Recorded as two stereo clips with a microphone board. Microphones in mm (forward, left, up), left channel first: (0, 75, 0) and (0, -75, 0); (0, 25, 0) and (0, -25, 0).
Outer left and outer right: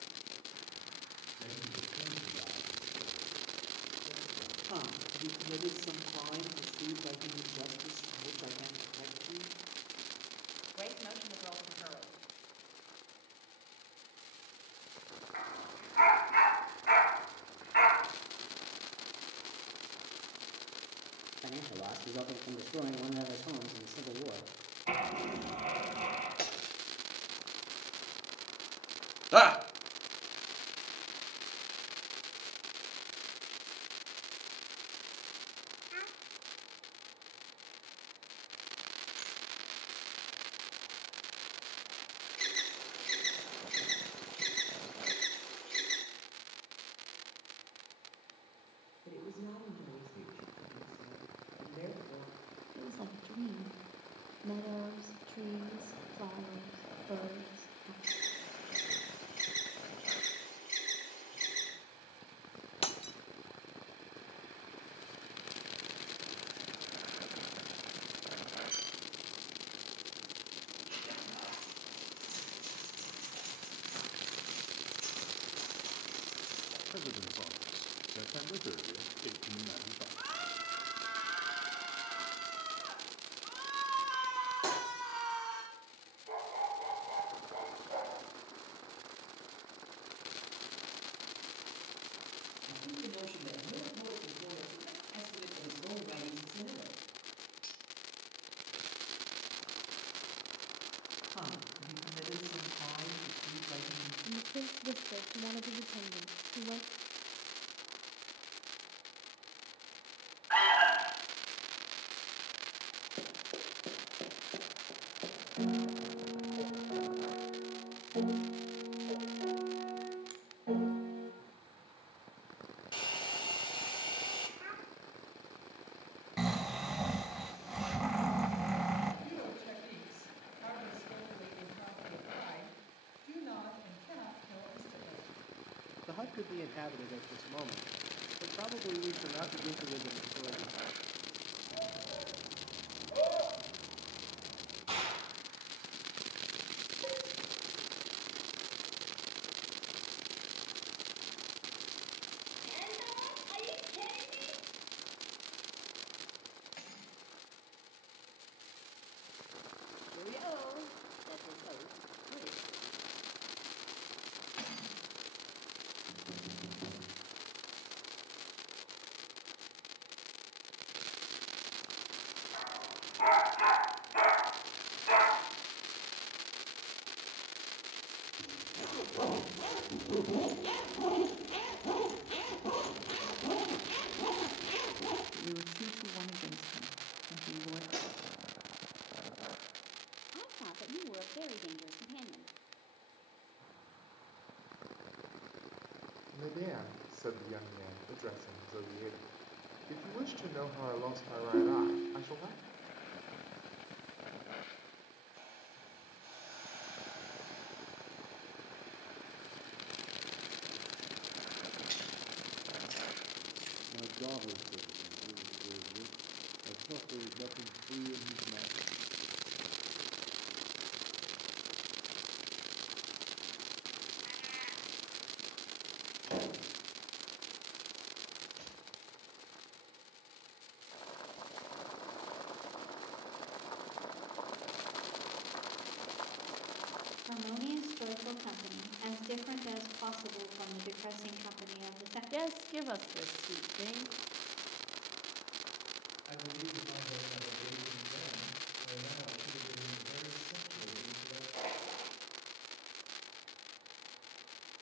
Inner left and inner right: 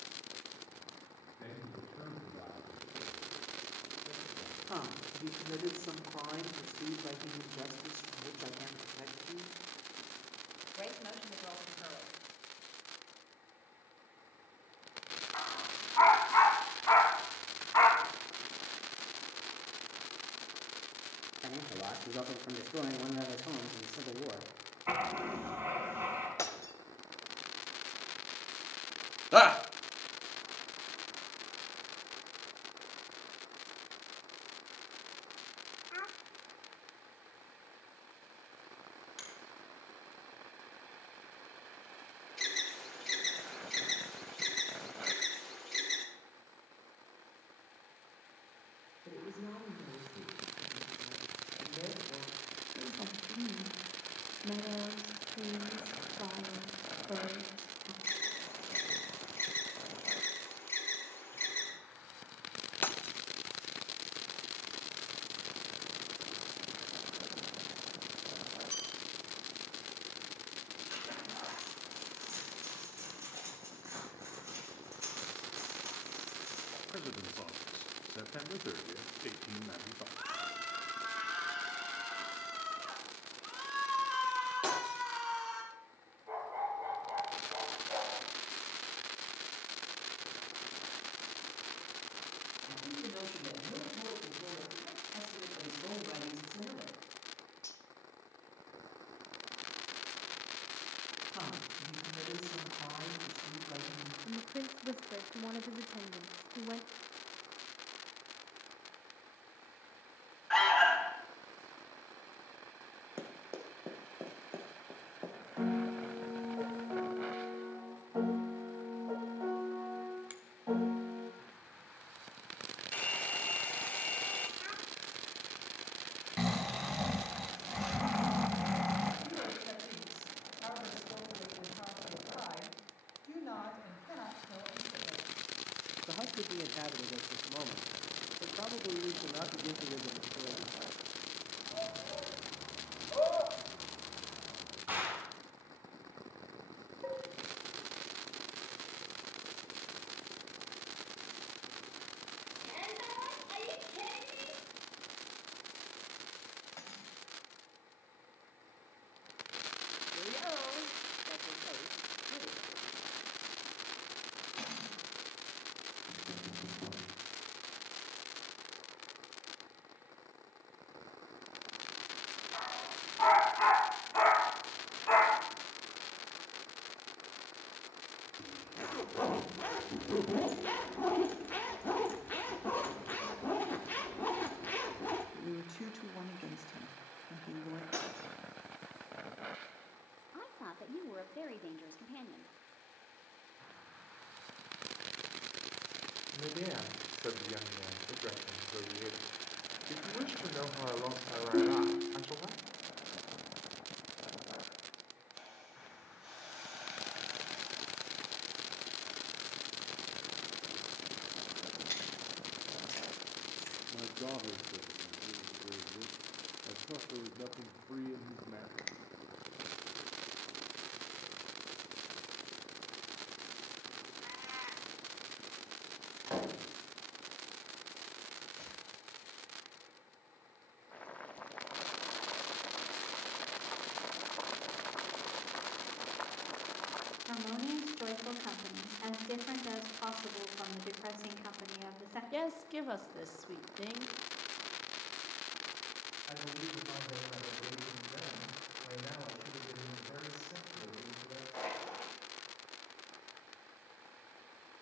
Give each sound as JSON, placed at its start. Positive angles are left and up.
{"t": 1.4, "sound": "a man speaking", "side_deg": 55, "distance_m": 10.0}
{"t": 4.7, "sound": "a woman speaking", "side_deg": -45, "distance_m": 1.9}
{"t": 10.8, "sound": "a woman speaking", "side_deg": 5, "distance_m": 3.0}
{"t": 15.3, "sound": "a dog barking", "side_deg": 80, "distance_m": 2.0}
{"t": 21.4, "sound": "a man speaking", "side_deg": -45, "distance_m": 1.2}
{"t": 24.9, "sound": "writing", "side_deg": -50, "distance_m": 4.5}
{"t": 26.4, "sound": "breaking glass", "side_deg": 70, "distance_m": 1.4}
{"t": 29.3, "sound": "a shout", "side_deg": 0, "distance_m": 0.6}
{"t": 35.9, "sound": "a child speaking", "side_deg": 70, "distance_m": 0.7}
{"t": 39.2, "sound": "a finger snap", "side_deg": 0, "distance_m": 7.5}
{"t": 42.4, "sound": "an alarm", "side_deg": 5, "distance_m": 3.0}
{"t": 49.0, "sound": "a woman speaking", "side_deg": 60, "distance_m": 2.5}
{"t": 52.8, "sound": "a woman speaking", "side_deg": -30, "distance_m": 1.4}
{"t": 58.0, "sound": "an alarm", "side_deg": 50, "distance_m": 3.5}
{"t": 62.8, "sound": "breaking glass", "side_deg": 40, "distance_m": 0.6}
{"t": 68.7, "sound": "a bell", "side_deg": -60, "distance_m": 7.5}
{"t": 70.9, "sound": "a zipper", "side_deg": -65, "distance_m": 7.5}
{"t": 76.9, "sound": "a man speaking", "side_deg": 35, "distance_m": 1.0}
{"t": 80.2, "sound": "a scream", "side_deg": -5, "distance_m": 4.5}
{"t": 84.6, "sound": "breaking glass", "side_deg": -25, "distance_m": 7.5}
{"t": 86.3, "sound": "a dog barking", "side_deg": -60, "distance_m": 4.0}
{"t": 92.7, "sound": "a man speaking", "side_deg": -70, "distance_m": 5.5}
{"t": 97.6, "sound": "cutlery clinking", "side_deg": 65, "distance_m": 1.0}
{"t": 101.3, "sound": "a woman speaking", "side_deg": -10, "distance_m": 5.0}
{"t": 104.2, "sound": "a woman speaking", "side_deg": -35, "distance_m": 0.7}
{"t": 110.5, "sound": "an alarm", "side_deg": 10, "distance_m": 2.5}
{"t": 113.2, "sound": "running footsteps", "side_deg": -55, "distance_m": 2.0}
{"t": 115.6, "sound": "a piano", "side_deg": -80, "distance_m": 3.5}
{"t": 120.3, "sound": "a finger snap", "side_deg": -30, "distance_m": 1.0}
{"t": 122.9, "sound": "a hair dryer", "side_deg": 30, "distance_m": 1.4}
{"t": 124.6, "sound": "a child speaking", "side_deg": -15, "distance_m": 1.9}
{"t": 126.4, "sound": "snoring", "side_deg": 0, "distance_m": 1.0}
{"t": 129.2, "sound": "a woman speaking", "side_deg": 75, "distance_m": 3.5}
{"t": 136.1, "sound": "a man speaking", "side_deg": 0, "distance_m": 0.9}
{"t": 141.7, "sound": "a shout", "side_deg": 75, "distance_m": 5.0}
{"t": 144.9, "sound": "a gunshot", "side_deg": -35, "distance_m": 3.5}
{"t": 147.0, "sound": "dishes clattering", "side_deg": -15, "distance_m": 3.0}
{"t": 152.6, "sound": "a shout", "side_deg": -30, "distance_m": 9.5}
{"t": 156.8, "sound": "cutlery clinking", "side_deg": 70, "distance_m": 2.0}
{"t": 160.1, "sound": "a woman speaking", "side_deg": 40, "distance_m": 1.4}
{"t": 164.6, "sound": "cutlery clinking", "side_deg": 10, "distance_m": 3.0}
{"t": 166.1, "sound": "knocking", "side_deg": 0, "distance_m": 6.5}
{"t": 172.5, "sound": "a dog barking", "side_deg": 55, "distance_m": 4.5}
{"t": 178.4, "sound": "a zipper", "side_deg": 40, "distance_m": 1.4}
{"t": 185.3, "sound": "a woman speaking", "side_deg": -5, "distance_m": 0.9}
{"t": 187.9, "sound": "breaking glass", "side_deg": -65, "distance_m": 8.5}
{"t": 190.3, "sound": "a woman speaking", "side_deg": 35, "distance_m": 0.9}
{"t": 196.3, "sound": "a man speaking", "side_deg": -25, "distance_m": 1.5}
{"t": 201.5, "sound": "a ringtone", "side_deg": 10, "distance_m": 0.5}
{"t": 205.3, "sound": "a hiss", "side_deg": -15, "distance_m": 10.0}
{"t": 211.9, "sound": "chewing", "side_deg": 60, "distance_m": 3.0}
{"t": 213.9, "sound": "a man speaking", "side_deg": -40, "distance_m": 0.9}
{"t": 218.8, "sound": "a finger snap", "side_deg": 25, "distance_m": 0.6}
{"t": 224.2, "sound": "a cat meowing", "side_deg": -70, "distance_m": 1.1}
{"t": 226.3, "sound": "a door slam", "side_deg": -75, "distance_m": 3.5}
{"t": 228.6, "sound": "tapping", "side_deg": -50, "distance_m": 9.5}
{"t": 230.9, "sound": "boiling", "side_deg": 30, "distance_m": 0.6}
{"t": 237.3, "sound": "a woman speaking", "side_deg": -45, "distance_m": 1.8}
{"t": 242.3, "sound": "a woman speaking", "side_deg": 0, "distance_m": 1.1}
{"t": 246.3, "sound": "a man speaking", "side_deg": 75, "distance_m": 4.5}
{"t": 251.5, "sound": "crushing", "side_deg": 45, "distance_m": 9.5}